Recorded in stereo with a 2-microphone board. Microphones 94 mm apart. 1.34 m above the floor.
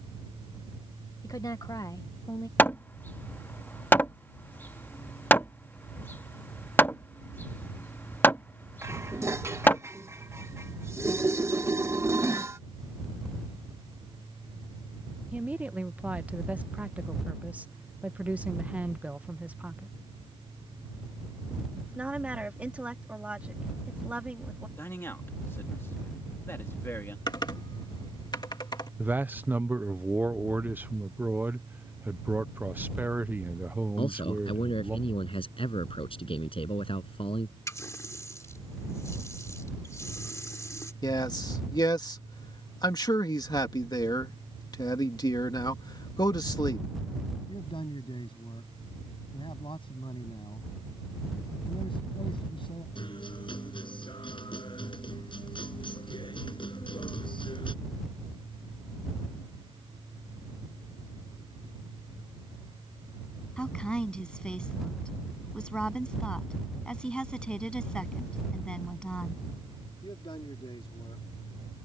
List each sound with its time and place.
1.2 s a woman speaking: 40° left (ahead or behind)
2.6 s hammering: 20° left (ahead or behind)
8.8 s dishes clattering: 30° right (ahead or behind)
15.3 s a woman speaking: 15° right (ahead or behind)
21.8 s a woman speaking: 15° right (ahead or behind)
24.8 s a man speaking: 25° left (ahead or behind)
27.3 s typing on a keyboard: 50° left (ahead or behind)
29.0 s a man speaking: 20° right (ahead or behind)
34.0 s a man speaking: 75° left (ahead or behind)
37.7 s a running tap: 30° left (ahead or behind)
41.0 s a man speaking: 45° left (ahead or behind)
47.5 s a man speaking: 60° left (ahead or behind)
53.0 s a guitar: 60° left (ahead or behind)
63.6 s a woman speaking: 10° left (ahead or behind)
70.0 s a man speaking: 60° left (ahead or behind)